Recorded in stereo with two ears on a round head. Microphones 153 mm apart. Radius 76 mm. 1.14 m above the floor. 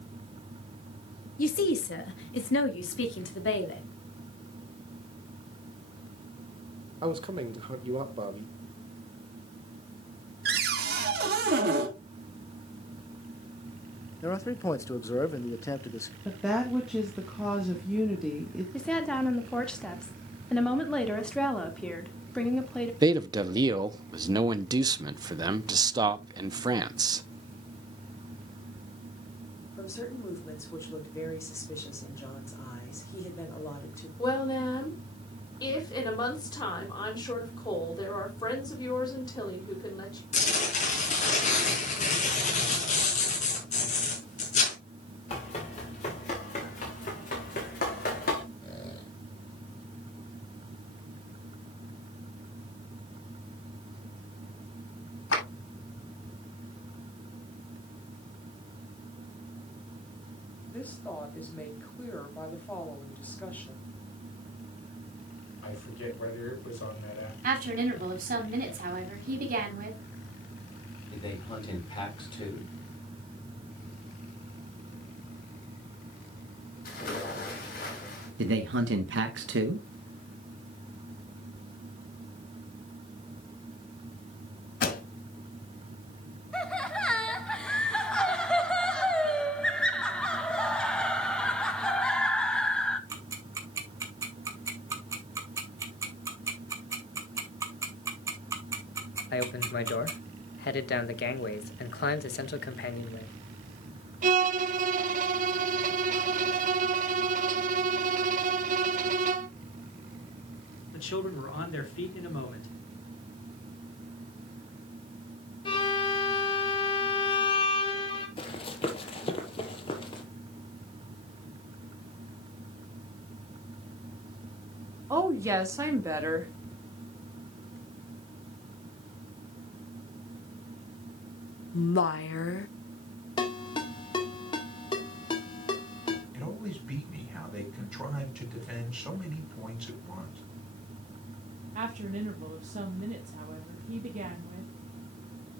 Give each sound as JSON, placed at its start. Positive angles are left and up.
{"t": 1.4, "sound": "a woman speaking", "side_deg": 50, "distance_m": 1.4}
{"t": 7.0, "sound": "a man speaking", "side_deg": -30, "distance_m": 1.4}
{"t": 10.4, "sound": "a cupboard door", "side_deg": -65, "distance_m": 1.8}
{"t": 14.2, "sound": "a man speaking", "side_deg": 15, "distance_m": 0.6}
{"t": 16.2, "sound": "a woman speaking", "side_deg": -5, "distance_m": 1.5}
{"t": 18.7, "sound": "a woman speaking", "side_deg": 5, "distance_m": 2.0}
{"t": 23.0, "sound": "a man speaking", "side_deg": -25, "distance_m": 0.6}
{"t": 29.8, "sound": "a woman speaking", "side_deg": 15, "distance_m": 3.0}
{"t": 34.2, "sound": "a woman speaking", "side_deg": 25, "distance_m": 3.0}
{"t": 40.3, "sound": "tearing paper", "side_deg": 45, "distance_m": 4.5}
{"t": 45.3, "sound": "running footsteps", "side_deg": 40, "distance_m": 5.5}
{"t": 48.6, "sound": "a squeak", "side_deg": 25, "distance_m": 6.0}
{"t": 55.3, "sound": "a clap", "side_deg": 85, "distance_m": 6.5}
{"t": 60.7, "sound": "a woman speaking", "side_deg": 10, "distance_m": 3.0}
{"t": 65.6, "sound": "a man speaking", "side_deg": 85, "distance_m": 6.5}
{"t": 67.4, "sound": "a woman speaking", "side_deg": -50, "distance_m": 2.5}
{"t": 71.1, "sound": "a man speaking", "side_deg": 30, "distance_m": 4.0}
{"t": 76.8, "sound": "a splash", "side_deg": 55, "distance_m": 5.0}
{"t": 78.4, "sound": "a man speaking", "side_deg": -75, "distance_m": 1.1}
{"t": 84.8, "sound": "a pop", "side_deg": 55, "distance_m": 1.6}
{"t": 86.5, "sound": "laughter", "side_deg": 5, "distance_m": 1.4}
{"t": 93.1, "sound": "ticking", "side_deg": -20, "distance_m": 2.0}
{"t": 99.3, "sound": "a man speaking", "side_deg": 60, "distance_m": 0.9}
{"t": 104.2, "sound": "a violin", "side_deg": -50, "distance_m": 0.9}
{"t": 110.9, "sound": "a man speaking", "side_deg": 85, "distance_m": 2.5}
{"t": 115.7, "sound": "a violin", "side_deg": 30, "distance_m": 2.0}
{"t": 118.4, "sound": "running footsteps", "side_deg": 30, "distance_m": 1.5}
{"t": 125.1, "sound": "a woman speaking", "side_deg": -20, "distance_m": 1.7}
{"t": 131.7, "sound": "a woman speaking", "side_deg": 80, "distance_m": 0.7}
{"t": 133.4, "sound": "a ringtone", "side_deg": 30, "distance_m": 1.6}
{"t": 136.3, "sound": "a man speaking", "side_deg": -5, "distance_m": 5.0}
{"t": 141.8, "sound": "a woman speaking", "side_deg": -45, "distance_m": 1.4}